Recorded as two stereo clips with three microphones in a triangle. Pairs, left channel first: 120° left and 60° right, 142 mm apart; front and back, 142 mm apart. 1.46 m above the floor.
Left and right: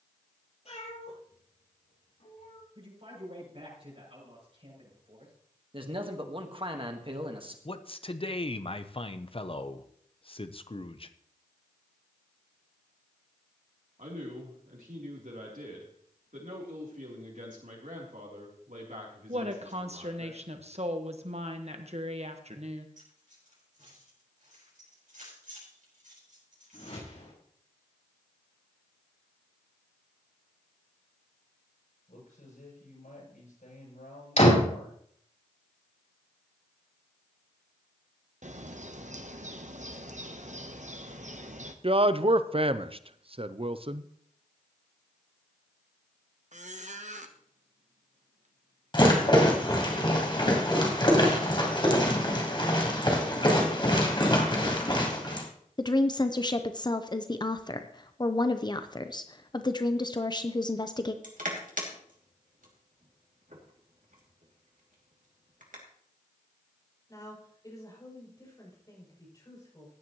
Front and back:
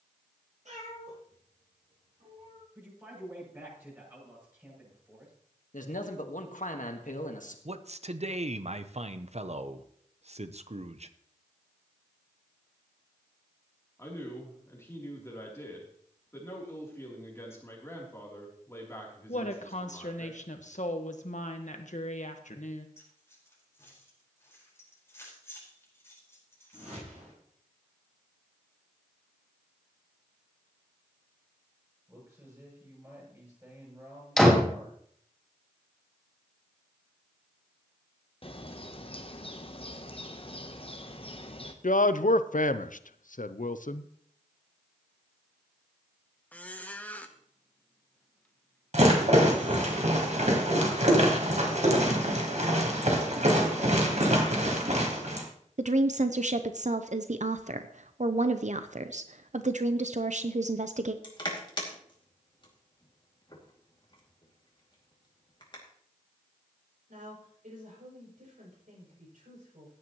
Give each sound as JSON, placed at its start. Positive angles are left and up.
{"t": 0.7, "sound": "a cat meowing", "azimuth_deg": 155, "distance_m": 6.5}
{"t": 2.8, "sound": "a man speaking", "azimuth_deg": -105, "distance_m": 7.0}
{"t": 5.7, "sound": "a man speaking", "azimuth_deg": -10, "distance_m": 1.5}
{"t": 7.7, "sound": "a man speaking", "azimuth_deg": 160, "distance_m": 0.7}
{"t": 14.0, "sound": "a man speaking", "azimuth_deg": -70, "distance_m": 3.5}
{"t": 19.3, "sound": "a woman speaking", "azimuth_deg": -25, "distance_m": 1.4}
{"t": 23.0, "sound": "keys jangling", "azimuth_deg": -70, "distance_m": 5.0}
{"t": 26.7, "sound": "a whoosh", "azimuth_deg": 145, "distance_m": 8.5}
{"t": 32.1, "sound": "a man speaking", "azimuth_deg": 115, "distance_m": 8.5}
{"t": 34.4, "sound": "a door slam", "azimuth_deg": 90, "distance_m": 4.5}
{"t": 38.4, "sound": "a bird", "azimuth_deg": -45, "distance_m": 0.9}
{"t": 41.8, "sound": "a man speaking", "azimuth_deg": -10, "distance_m": 0.6}
{"t": 46.5, "sound": "a squeak", "azimuth_deg": -80, "distance_m": 1.0}
{"t": 48.9, "sound": "a rattle", "azimuth_deg": 170, "distance_m": 2.5}
{"t": 55.8, "sound": "a woman speaking", "azimuth_deg": 170, "distance_m": 0.6}
{"t": 61.2, "sound": "crushing", "azimuth_deg": -55, "distance_m": 2.5}
{"t": 67.1, "sound": "a woman speaking", "azimuth_deg": 180, "distance_m": 7.0}